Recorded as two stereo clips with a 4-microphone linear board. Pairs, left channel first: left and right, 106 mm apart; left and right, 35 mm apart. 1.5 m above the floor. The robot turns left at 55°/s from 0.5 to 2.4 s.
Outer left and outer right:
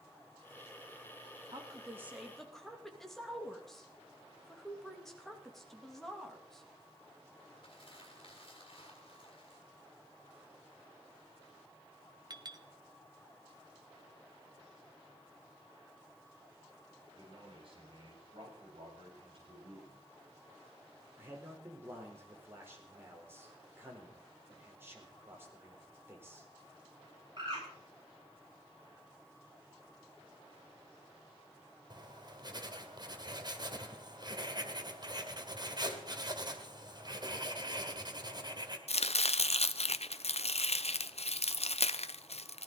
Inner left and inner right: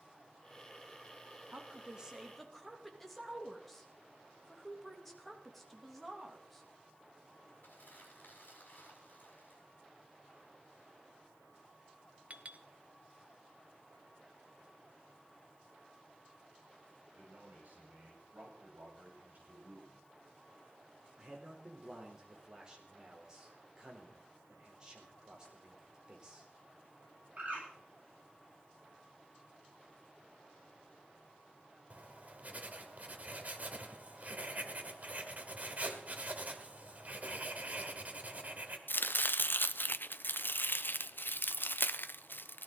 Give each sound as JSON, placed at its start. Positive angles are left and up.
{"t": 1.5, "sound": "a woman speaking", "azimuth_deg": -135, "distance_m": 2.5}
{"t": 7.6, "sound": "crumpling", "side_deg": 55, "distance_m": 6.0}
{"t": 12.3, "sound": "a clink", "side_deg": -40, "distance_m": 1.1}
{"t": 17.1, "sound": "a man speaking", "side_deg": -50, "distance_m": 8.5}
{"t": 21.2, "sound": "a man speaking", "side_deg": -20, "distance_m": 4.0}
{"t": 27.4, "sound": "a bird", "side_deg": -40, "distance_m": 9.5}
{"t": 31.9, "sound": "writing", "side_deg": -40, "distance_m": 2.0}
{"t": 38.9, "sound": "chopping", "side_deg": 75, "distance_m": 0.6}